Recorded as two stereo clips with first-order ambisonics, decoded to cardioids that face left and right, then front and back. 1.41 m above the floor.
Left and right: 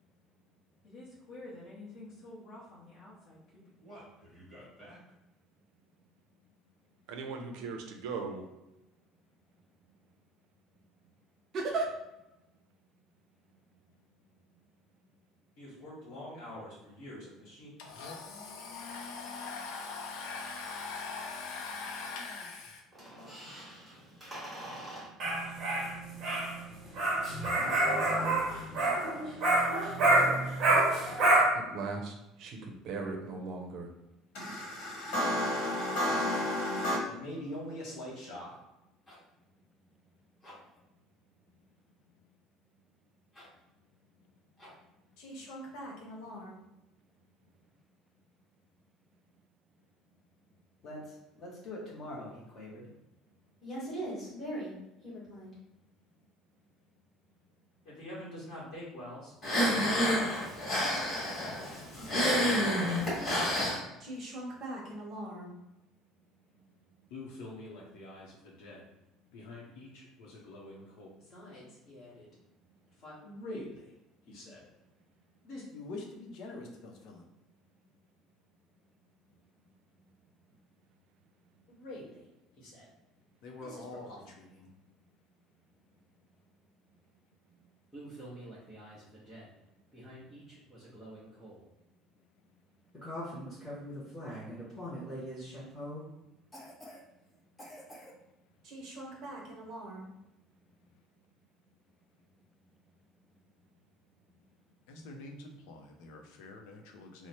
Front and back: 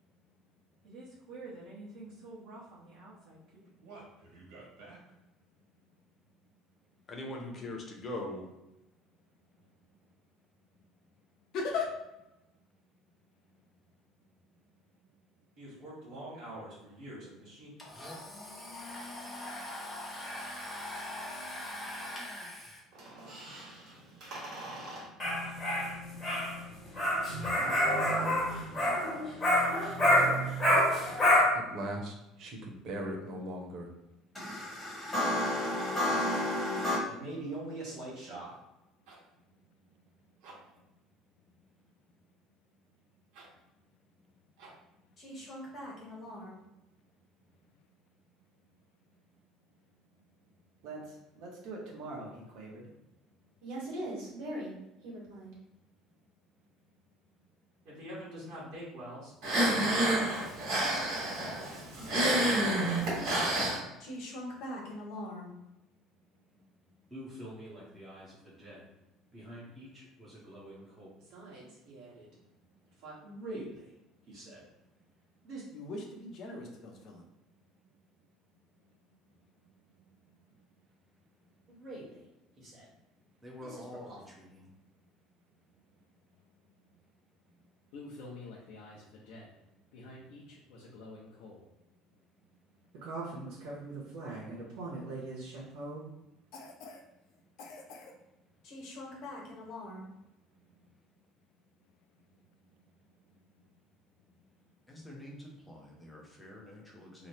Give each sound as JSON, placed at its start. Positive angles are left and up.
{"t": 0.8, "sound": "a woman speaking", "azimuth_deg": 135, "distance_m": 1.0}
{"t": 3.8, "sound": "a man speaking", "azimuth_deg": 170, "distance_m": 1.5}
{"t": 7.1, "sound": "a man speaking", "azimuth_deg": -70, "distance_m": 0.6}
{"t": 11.5, "sound": "a giggle", "azimuth_deg": -35, "distance_m": 0.5}
{"t": 15.6, "sound": "a man speaking", "azimuth_deg": 125, "distance_m": 1.3}
{"t": 17.8, "sound": "a blender", "azimuth_deg": 80, "distance_m": 0.5}
{"t": 22.9, "sound": "a squeak", "azimuth_deg": -175, "distance_m": 0.9}
{"t": 25.2, "sound": "a dog barking", "azimuth_deg": -65, "distance_m": 0.9}
{"t": 31.6, "sound": "a man speaking", "azimuth_deg": -135, "distance_m": 0.6}
{"t": 34.4, "sound": "a chime", "azimuth_deg": 80, "distance_m": 1.0}
{"t": 37.1, "sound": "a man speaking", "azimuth_deg": 130, "distance_m": 1.7}
{"t": 39.1, "sound": "a zipper", "azimuth_deg": 165, "distance_m": 0.9}
{"t": 45.2, "sound": "a woman speaking", "azimuth_deg": 65, "distance_m": 1.0}
{"t": 50.8, "sound": "a man speaking", "azimuth_deg": 145, "distance_m": 0.9}
{"t": 53.6, "sound": "a woman speaking", "azimuth_deg": 165, "distance_m": 1.3}
{"t": 57.9, "sound": "a man speaking", "azimuth_deg": 135, "distance_m": 1.4}
{"t": 59.4, "sound": "breathing", "azimuth_deg": 150, "distance_m": 1.5}
{"t": 64.0, "sound": "a woman speaking", "azimuth_deg": -30, "distance_m": 1.0}
{"t": 67.1, "sound": "a man speaking", "azimuth_deg": 95, "distance_m": 0.8}
{"t": 71.2, "sound": "a woman speaking", "azimuth_deg": 145, "distance_m": 1.3}
{"t": 73.2, "sound": "a man speaking", "azimuth_deg": 130, "distance_m": 1.1}
{"t": 75.7, "sound": "a man speaking", "azimuth_deg": 50, "distance_m": 0.6}
{"t": 81.7, "sound": "a man speaking", "azimuth_deg": 120, "distance_m": 1.2}
{"t": 83.4, "sound": "a man speaking", "azimuth_deg": 100, "distance_m": 0.9}
{"t": 87.9, "sound": "a man speaking", "azimuth_deg": 0, "distance_m": 0.6}
{"t": 92.9, "sound": "a woman speaking", "azimuth_deg": 175, "distance_m": 1.0}
{"t": 96.5, "sound": "a cough", "azimuth_deg": 10, "distance_m": 0.6}
{"t": 98.6, "sound": "a woman speaking", "azimuth_deg": -45, "distance_m": 1.0}
{"t": 104.9, "sound": "a man speaking", "azimuth_deg": 85, "distance_m": 0.6}